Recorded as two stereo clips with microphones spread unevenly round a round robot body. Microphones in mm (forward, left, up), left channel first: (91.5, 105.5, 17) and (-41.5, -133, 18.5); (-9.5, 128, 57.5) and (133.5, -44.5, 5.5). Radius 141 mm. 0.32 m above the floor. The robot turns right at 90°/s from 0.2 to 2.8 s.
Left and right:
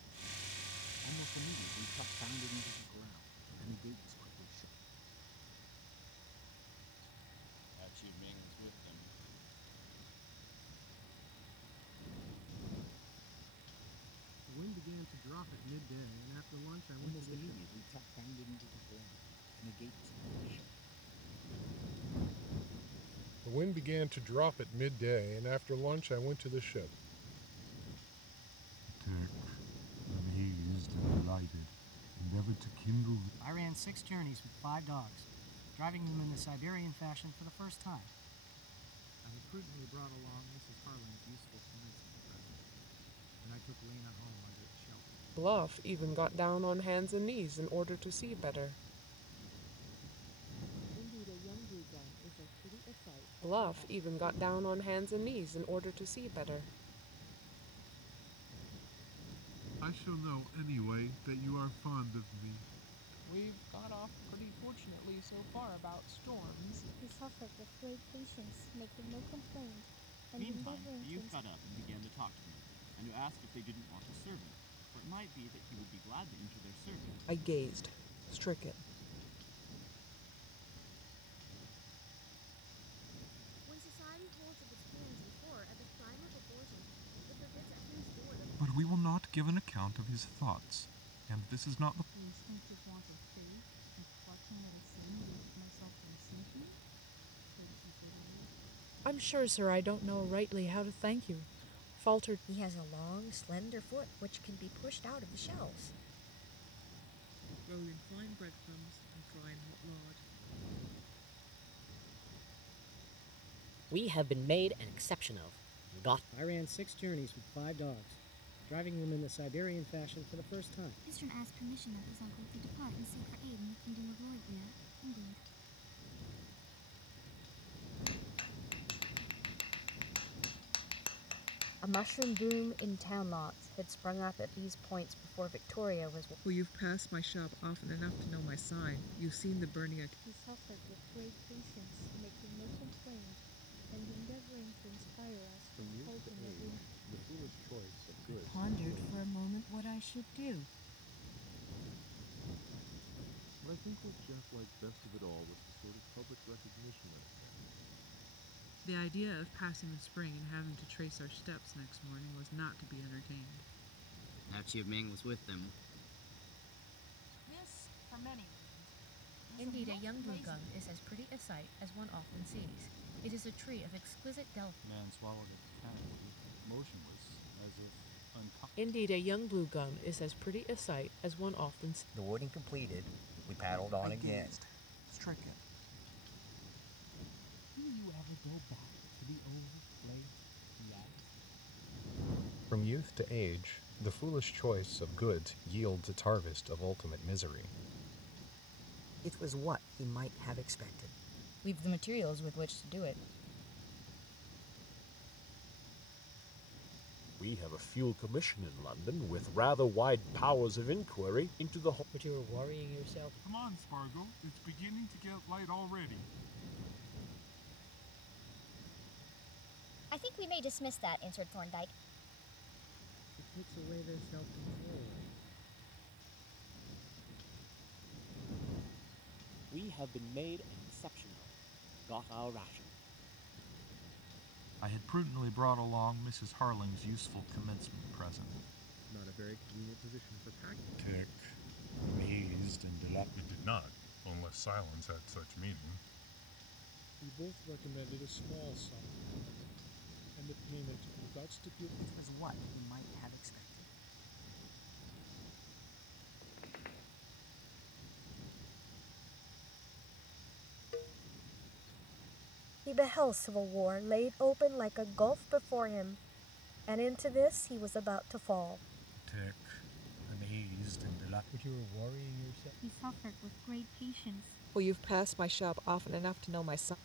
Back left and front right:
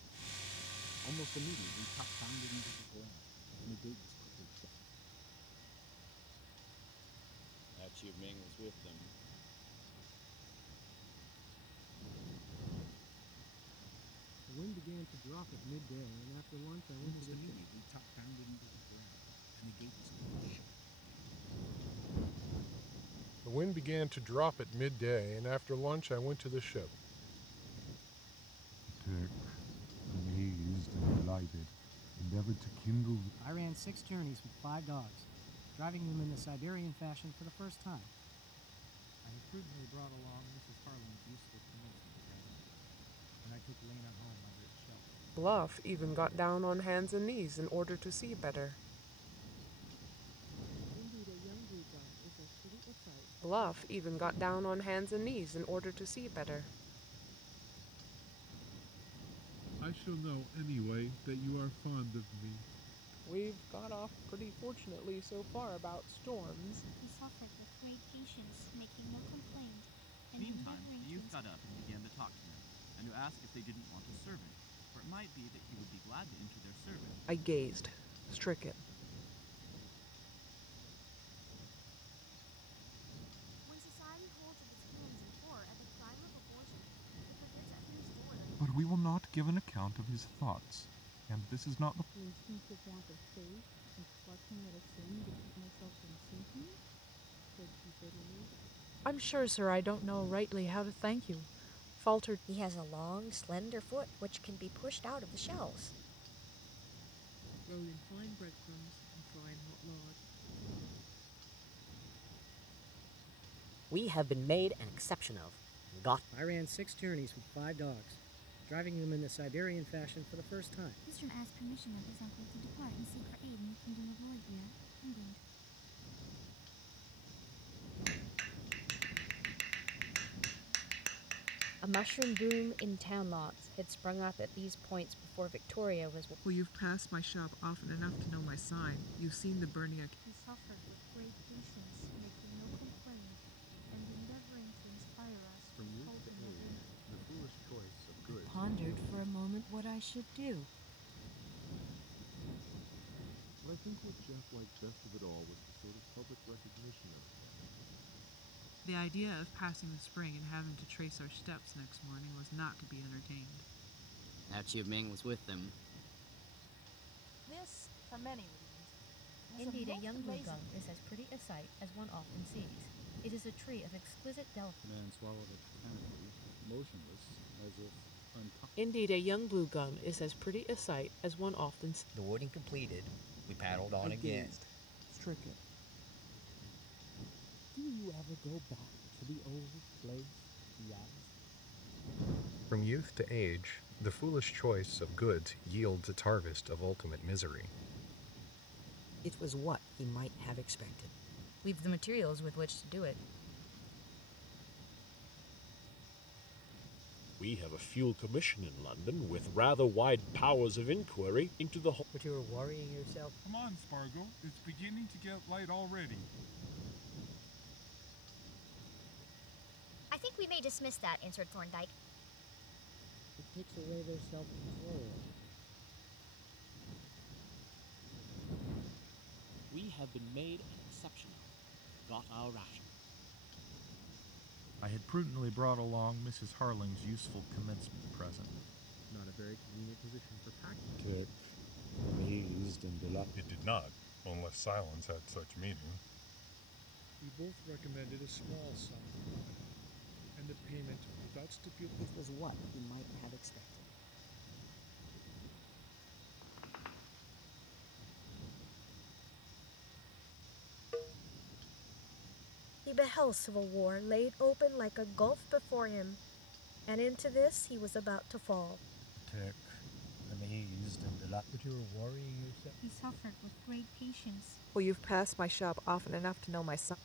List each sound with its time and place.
1.0 s a man speaking: 40° left; by 4.8 s 165° right
7.8 s a man speaking: 70° left
14.5 s a man speaking: 160° right
17.0 s a man speaking: 130° left
23.4 s a man speaking: 115° right
28.9 s a man speaking: 135° right
33.4 s a man speaking: 120° right
39.2 s a man speaking: 175° right
45.4 s a woman speaking: 80° right
51.0 s a woman speaking: 15° right
53.4 s a woman speaking: 110° right
59.8 s a man speaking: 110° right
63.3 s a woman speaking: 50° left
67.0 s a woman speaking: 160° left
70.4 s a man speaking: 175° left
77.3 s a woman speaking: 20° left
83.7 s a woman speaking: 70° right
88.6 s a man speaking: 150° right
92.1 s a woman speaking: 145° right
99.0 s a woman speaking: 120° right
102.5 s a woman speaking: 25° left
107.7 s a woman speaking: 170° right
113.9 s a man speaking: 90° right
116.3 s a man speaking: 5° right
121.1 s a woman speaking: 175° right
128.1 s a clap: 10° right
131.8 s a woman speaking: 10° right
136.4 s a woman speaking: 115° left
140.2 s a woman speaking: 55° right
145.8 s a man speaking: 175° left
148.3 s a woman speaking: straight ahead
153.6 s a man speaking: 85° right
158.8 s a woman speaking: 110° left
164.5 s a man speaking: 15° left
167.5 s a woman speaking: 45° left
169.6 s a woman speaking: 165° right
174.8 s a man speaking: 105° right
178.8 s a woman speaking: 75° left
182.1 s a man speaking: 40° right
184.0 s a woman speaking: 115° right
187.7 s a man speaking: 60° left
192.7 s a man speaking: 115° left
199.2 s a man speaking: 175° right
201.6 s a woman speaking: 125° left
207.4 s a man speaking: 110° left
212.1 s a man speaking: 135° right
213.4 s a man speaking: 90° left
220.1 s a woman speaking: 130° left
223.4 s a man speaking: 15° left
229.7 s a man speaking: 35° right
234.8 s a man speaking: 100° right
239.1 s a man speaking: 175° right
240.9 s a man speaking: 125° right
243.3 s a man speaking: 70° left
247.2 s a man speaking: 10° right
252.0 s a man speaking: 70° left
256.4 s a squeak: 120° left
260.9 s a cowbell: 35° left
262.9 s a woman speaking: 160° left
269.2 s a man speaking: 150° right
271.5 s a man speaking: 170° right
272.8 s a woman speaking: 155° left
274.8 s a woman speaking: 130° right